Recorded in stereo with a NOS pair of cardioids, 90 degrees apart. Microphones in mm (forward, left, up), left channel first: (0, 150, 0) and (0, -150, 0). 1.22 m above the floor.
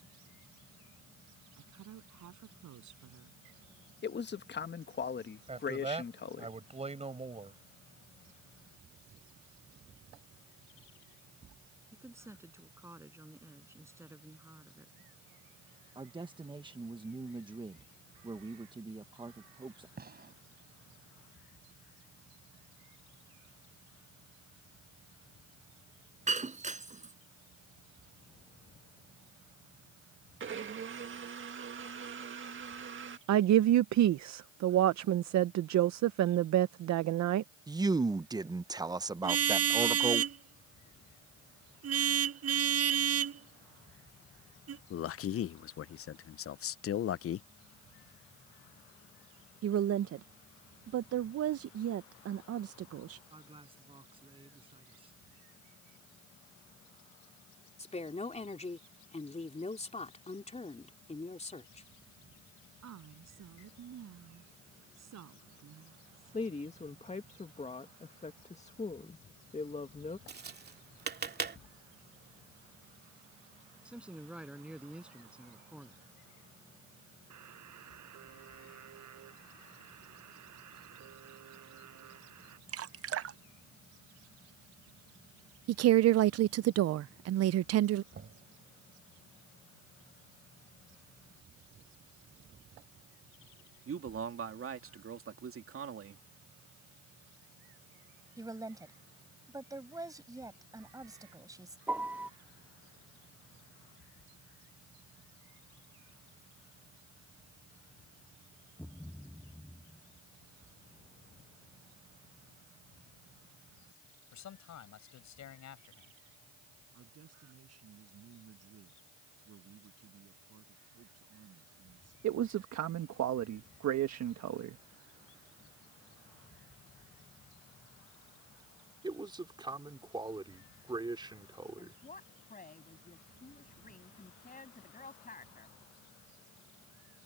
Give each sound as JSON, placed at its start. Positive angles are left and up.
{"t": 1.6, "sound": "a woman speaking", "azimuth_deg": -70}
{"t": 4.0, "sound": "a man speaking", "azimuth_deg": 35}
{"t": 5.5, "sound": "a man speaking", "azimuth_deg": -20}
{"t": 11.9, "sound": "a woman speaking", "azimuth_deg": -10}
{"t": 15.9, "sound": "a man speaking", "azimuth_deg": -15}
{"t": 20.0, "sound": "a gunshot", "azimuth_deg": -30}
{"t": 26.3, "sound": "breaking glass", "azimuth_deg": -25}
{"t": 30.4, "sound": "a blender", "azimuth_deg": -40}
{"t": 33.3, "sound": "a woman speaking", "azimuth_deg": -65}
{"t": 37.7, "sound": "a man speaking", "azimuth_deg": -15}
{"t": 39.2, "sound": "a car horn", "azimuth_deg": -55}
{"t": 44.9, "sound": "a man speaking", "azimuth_deg": 50}
{"t": 49.6, "sound": "a woman speaking", "azimuth_deg": -55}
{"t": 53.3, "sound": "a man speaking", "azimuth_deg": -20}
{"t": 57.8, "sound": "a woman speaking", "azimuth_deg": 20}
{"t": 62.8, "sound": "a woman speaking", "azimuth_deg": -60}
{"t": 66.3, "sound": "a woman speaking", "azimuth_deg": 20}
{"t": 70.3, "sound": "tapping", "azimuth_deg": -35}
{"t": 73.8, "sound": "a man speaking", "azimuth_deg": -5}
{"t": 77.3, "sound": "a buzzer", "azimuth_deg": -70}
{"t": 82.7, "sound": "dripping", "azimuth_deg": -50}
{"t": 85.7, "sound": "a woman speaking", "azimuth_deg": -60}
{"t": 88.1, "sound": "knocking", "azimuth_deg": -40}
{"t": 93.8, "sound": "a man speaking", "azimuth_deg": -45}
{"t": 98.4, "sound": "a woman speaking", "azimuth_deg": -10}
{"t": 101.9, "sound": "a piano", "azimuth_deg": -5}
{"t": 108.8, "sound": "a thud", "azimuth_deg": 5}
{"t": 114.3, "sound": "a man speaking", "azimuth_deg": 70}
{"t": 116.9, "sound": "a man speaking", "azimuth_deg": -55}
{"t": 122.2, "sound": "a man speaking", "azimuth_deg": -65}
{"t": 129.0, "sound": "a man speaking", "azimuth_deg": -15}
{"t": 131.8, "sound": "a woman speaking", "azimuth_deg": 25}